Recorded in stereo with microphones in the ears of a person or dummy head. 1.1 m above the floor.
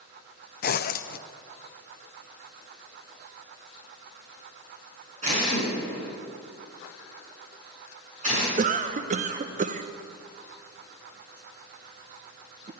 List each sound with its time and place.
0.6 s a zipper: 45° left (ahead or behind), 0.6 m
5.2 s a drill: 40° right (ahead or behind), 7.5 m
8.6 s a cough: 35° right (ahead or behind), 0.6 m